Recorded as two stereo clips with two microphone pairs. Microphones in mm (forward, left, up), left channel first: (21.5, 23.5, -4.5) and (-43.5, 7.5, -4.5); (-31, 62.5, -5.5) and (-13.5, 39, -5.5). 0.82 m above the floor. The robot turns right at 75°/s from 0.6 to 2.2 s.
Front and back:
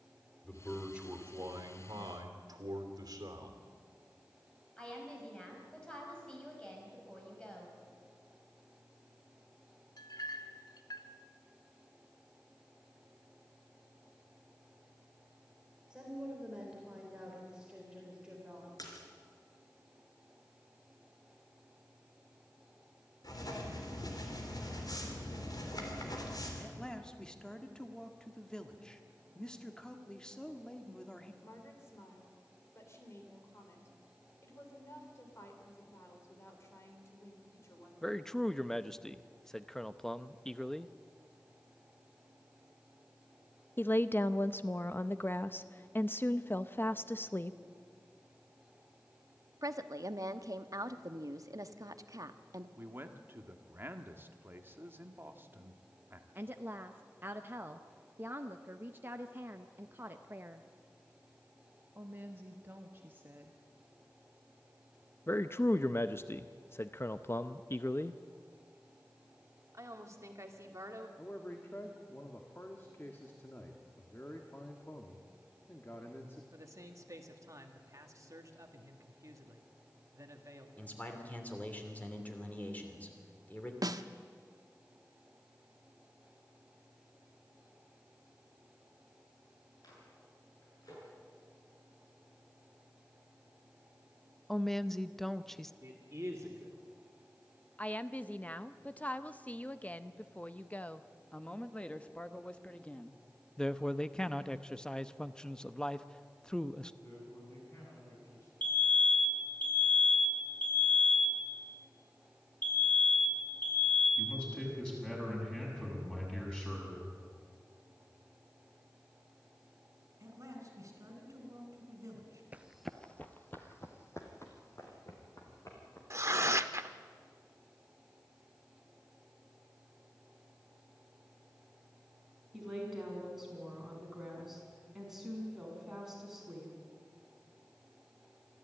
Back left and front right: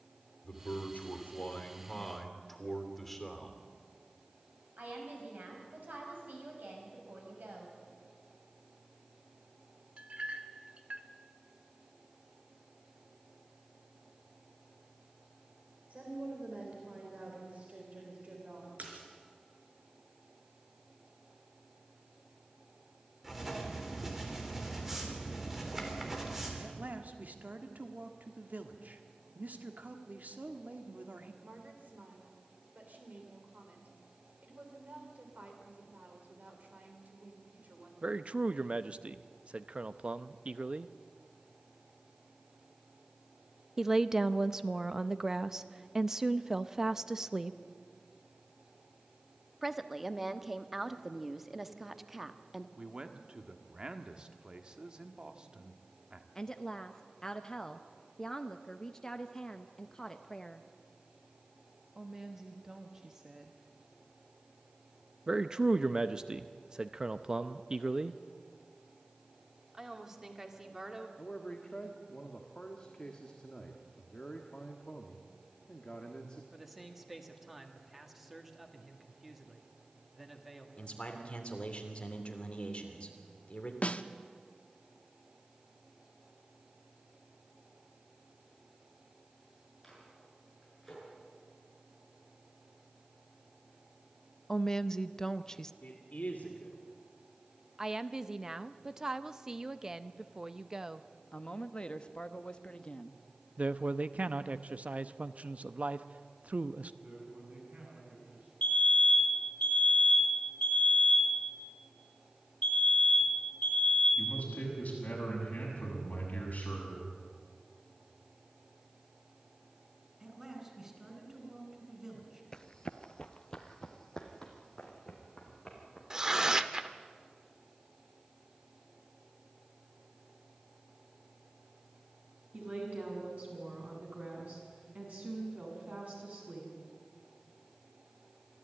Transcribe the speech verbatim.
The birds were flying high toward the south. I am Regina. What time to see you again before you go? Send one of the men to find out if the stranger has driven on. At last we started to walk to the village. Mister Copley so laden with our... Margaret smiled, but she made no comment. It was enough to fight present battles without trying to win future ones. Very true, Your Majesty, said Colonel Plum eagerly. He lay down once more on the grass and soon fell fast asleep. Presently a man came out of the mews in a Scotch cap, and we went to the grandest places in Boston. And at last, out of hell, the onlooker reached out his hand and caught at prayer. Oh, Mansie, don't, she said. Very true, Your Majesty, said Colonel Plum eagerly. I almost think I see Bardo. However, he tried one of the hardest cases tonight, a very fine pony, and got him into... For the same space of time, the past surged up in him confusedly, then a veil... In spite of cancellations and interlineations, the original... Oh, Mamsie, don't, she said. It is a good. I am busy now, but I will see you again before you go. A moment later, Spargo whispered again. Therefore, they cannot exercise functions of life through a... Therefore, they cannot exercise... You must take this matter in hand for them, my dear sir. At last, we started to walk to the village. He lay down once more on the grass and soon fell fast asleep.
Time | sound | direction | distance
0.4 | a man speaking | 90° left | 3 m
4.8 | a woman speaking | 60° right | 6 m
10.0 | a clink | 5° right | 1.5 m
15.9 | a woman speaking | 90° right | 4 m
18.8 | a splash | 15° right | 4 m
23.2 | writing | 25° left | 3 m
26.6 | a man speaking | 65° right | 1.5 m
31.4 | a woman speaking | 30° right | 3.5 m
38.0 | a man speaking | 65° right | 0.6 m
43.8 | a woman speaking | 10° left | 0.6 m
49.6 | a woman speaking | 135° right | 1.0 m
52.8 | a man speaking | 110° right | 1.4 m
56.4 | a woman speaking | 175° left | 0.7 m
62.0 | a woman speaking | 120° right | 1.2 m
65.3 | a man speaking | straight ahead | 0.5 m
69.7 | a woman speaking | 125° right | 2 m
71.2 | a man speaking | 70° left | 1.6 m
76.5 | a man speaking | 135° right | 1.8 m
80.8 | a man speaking | 80° left | 3 m
83.8 | a snare drum | 165° left | 0.8 m
89.8 | a microwave | 40° left | 8.5 m
94.5 | a woman speaking | 90° left | 0.6 m
95.8 | a man speaking | 135° left | 2 m
97.8 | a woman speaking | 10° right | 0.7 m
101.3 | a man speaking | 80° left | 1.0 m
103.6 | a man speaking | 60° right | 0.6 m
107.0 | a man speaking | 35° right | 7.5 m
108.6 | a fire alarm | 80° left | 4 m
114.2 | a man speaking | 90° left | 7 m
120.2 | a man speaking | 125° right | 5 m
122.5 | running footsteps | 155° left | 0.9 m
126.1 | tearing paper | 125° right | 0.8 m
132.5 | a woman speaking | 85° right | 6 m